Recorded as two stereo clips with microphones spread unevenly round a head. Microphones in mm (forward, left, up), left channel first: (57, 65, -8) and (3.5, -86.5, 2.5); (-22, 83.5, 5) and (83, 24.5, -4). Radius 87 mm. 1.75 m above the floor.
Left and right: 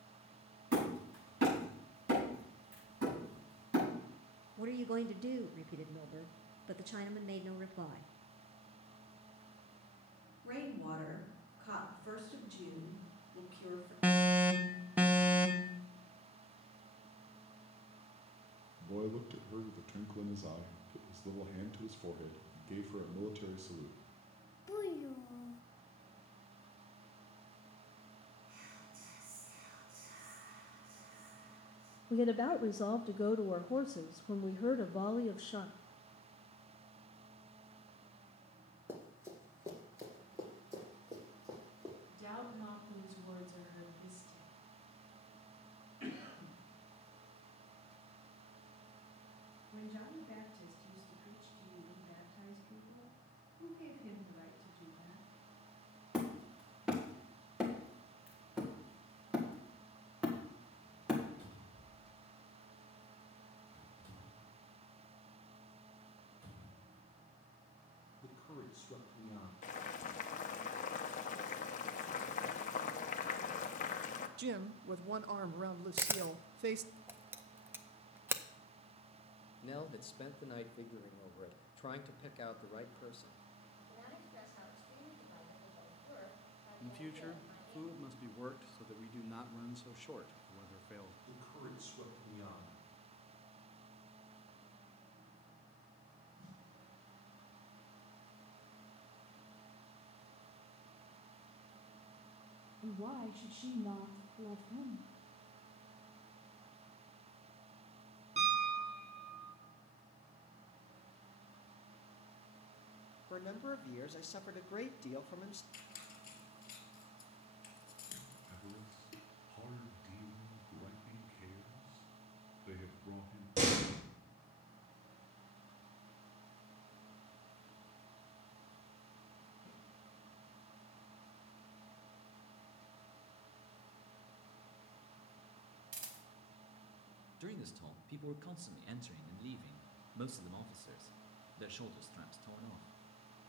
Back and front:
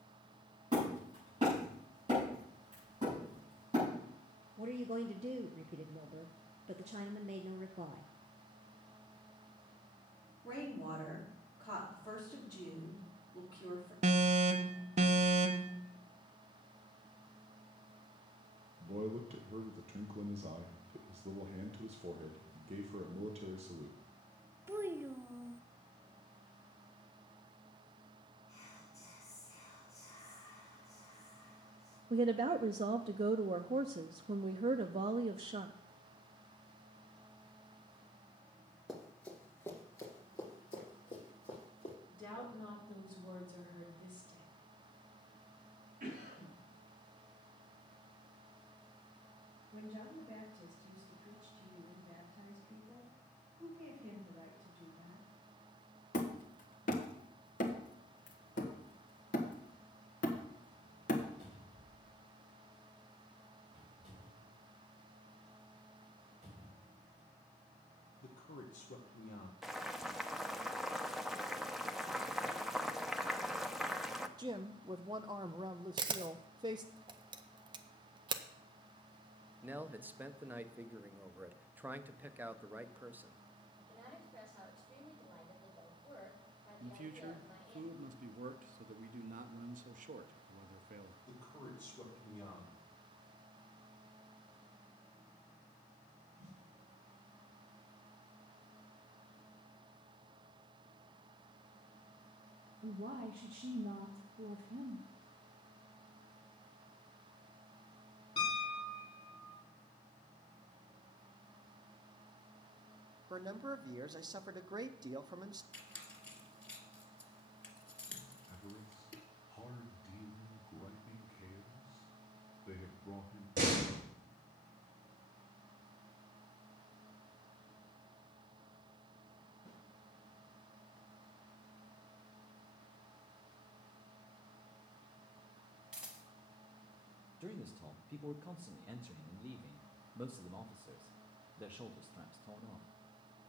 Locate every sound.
0.7 s hammering: 95° right, 6.5 m
4.6 s a woman speaking: 85° right, 0.6 m
10.4 s a woman speaking: 140° right, 4.5 m
14.0 s an alarm: 30° right, 0.8 m
18.8 s a man speaking: 70° right, 0.9 m
24.7 s a child speaking: 20° left, 0.6 m
28.5 s whispering: 140° right, 0.7 m
32.1 s a woman speaking: 5° left, 0.6 m
38.9 s running footsteps: 135° right, 1.7 m; by 42.0 s 175° right, 3.5 m
42.1 s a woman speaking: 130° right, 4 m
46.0 s a cough: 55° right, 5 m
49.7 s a woman speaking: 95° right, 6 m
56.1 s hammering: 165° left, 1.5 m
61.4 s a cupboard door: 90° right, 4 m
68.2 s a man speaking: 140° left, 1.0 m
69.6 s boiling: 65° left, 0.8 m
74.4 s a woman speaking: 100° right, 0.5 m
76.0 s a camera shutter: 50° right, 0.6 m
79.6 s a man speaking: 40° left, 0.7 m
83.8 s a woman speaking: 120° right, 6.5 m
86.8 s a man speaking: 20° right, 0.7 m
91.2 s a man speaking: 130° right, 2.5 m
96.4 s a snare drum: 85° right, 6.5 m
102.8 s a woman speaking: 55° right, 0.9 m
108.4 s a piano: 160° right, 4 m
113.3 s a man speaking: 25° left, 0.7 m
115.7 s a squeak: 85° left, 2.5 m
118.5 s a man speaking: 145° right, 0.9 m
123.6 s a door slam: 65° right, 2.5 m
129.7 s a snare drum: 145° right, 4.5 m
135.9 s a camera shutter: 115° right, 1.6 m
137.4 s a man speaking: 110° right, 0.7 m